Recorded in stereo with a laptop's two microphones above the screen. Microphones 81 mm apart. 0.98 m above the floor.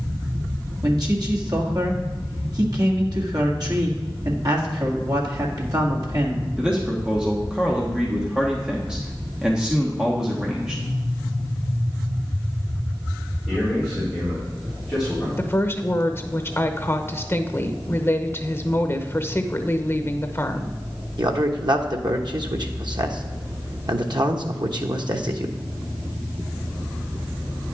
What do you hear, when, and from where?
0.8 s a man speaking: 55° right (ahead or behind), 1.8 m
6.6 s a man speaking: 10° right (ahead or behind), 1.1 m
13.5 s a man speaking: 10° right (ahead or behind), 3 m
15.4 s a woman speaking: 30° left (ahead or behind), 0.9 m
21.2 s a man speaking: 65° right (ahead or behind), 1.0 m